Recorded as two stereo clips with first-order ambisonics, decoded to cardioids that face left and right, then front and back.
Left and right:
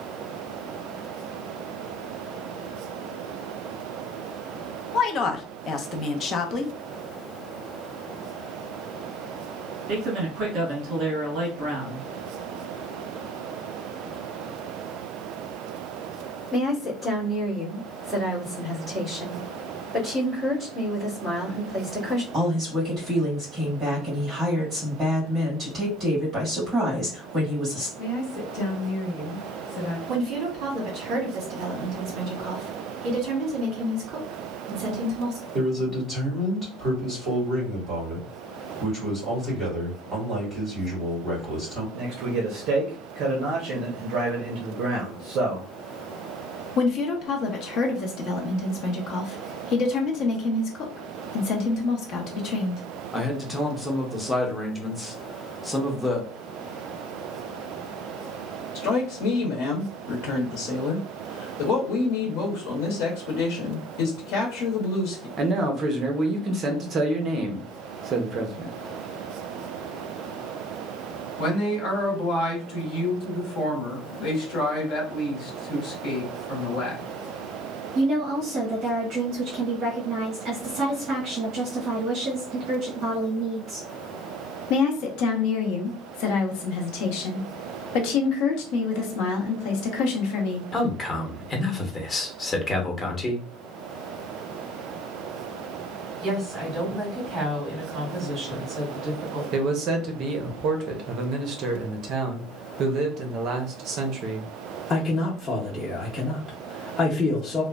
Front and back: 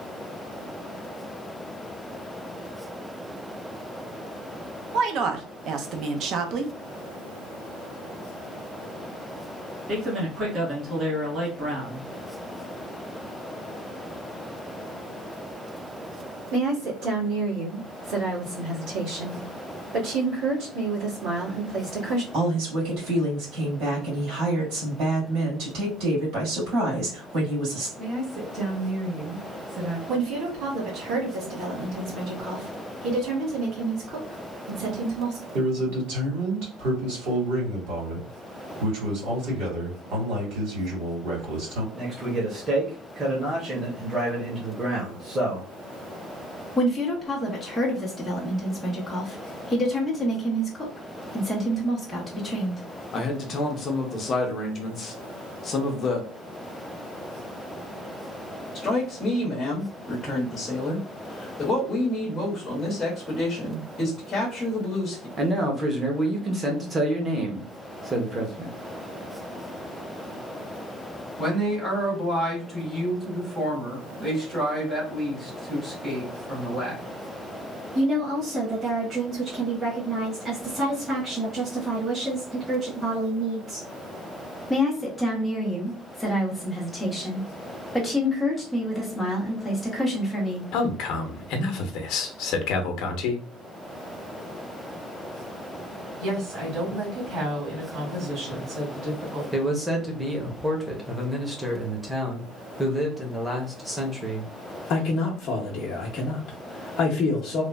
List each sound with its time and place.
4.9 s a woman speaking: 145° left, 0.5 m
9.9 s a man speaking: 125° right, 1.5 m
16.5 s a woman speaking: 165° right, 1.7 m
22.3 s a woman speaking: 155° right, 2 m
28.0 s a woman speaking: 120° left, 1.1 m
30.1 s a woman speaking: 135° right, 1.5 m
35.5 s a man speaking: straight behind, 2 m
42.0 s a man speaking: 115° right, 0.7 m
46.8 s a woman speaking: 85° left, 0.7 m
53.1 s a man speaking: 5° left, 0.6 m
58.8 s a woman speaking: 75° left, 0.9 m
65.4 s a man speaking: 120° right, 0.6 m
71.4 s a man speaking: 100° left, 1.4 m
78.0 s a woman speaking: 120° right, 1.1 m
84.7 s a woman speaking: 85° left, 0.8 m
90.7 s a man speaking: 20° left, 0.7 m
96.2 s a woman speaking: 145° right, 1.9 m
99.5 s a man speaking: 95° right, 0.6 m
104.9 s a man speaking: 20° left, 0.7 m